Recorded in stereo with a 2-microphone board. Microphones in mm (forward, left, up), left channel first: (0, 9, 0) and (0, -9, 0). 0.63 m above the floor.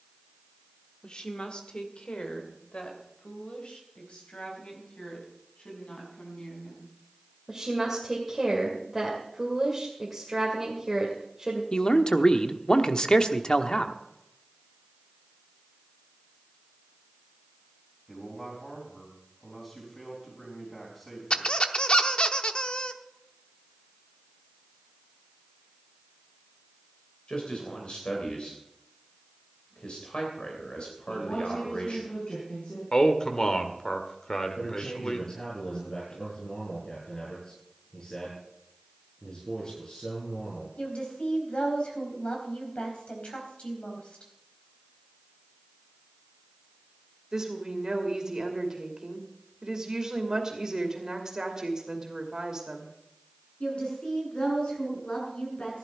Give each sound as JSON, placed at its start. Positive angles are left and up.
{"t": 1.0, "sound": "a woman speaking", "side_deg": 50, "distance_m": 1.7}
{"t": 7.5, "sound": "a woman speaking", "side_deg": -5, "distance_m": 2.0}
{"t": 11.7, "sound": "a man speaking", "side_deg": 45, "distance_m": 1.0}
{"t": 18.1, "sound": "a man speaking", "side_deg": 25, "distance_m": 4.0}
{"t": 21.3, "sound": "a squeak", "side_deg": 60, "distance_m": 0.9}
{"t": 27.3, "sound": "a man speaking", "side_deg": 65, "distance_m": 3.0}
{"t": 31.1, "sound": "a woman speaking", "side_deg": 75, "distance_m": 5.0}
{"t": 32.9, "sound": "a man speaking", "side_deg": 35, "distance_m": 1.6}
{"t": 34.5, "sound": "a man speaking", "side_deg": 35, "distance_m": 8.5}
{"t": 40.8, "sound": "a woman speaking", "side_deg": 75, "distance_m": 4.0}
{"t": 47.3, "sound": "a woman speaking", "side_deg": -35, "distance_m": 2.5}
{"t": 53.6, "sound": "a woman speaking", "side_deg": 75, "distance_m": 7.0}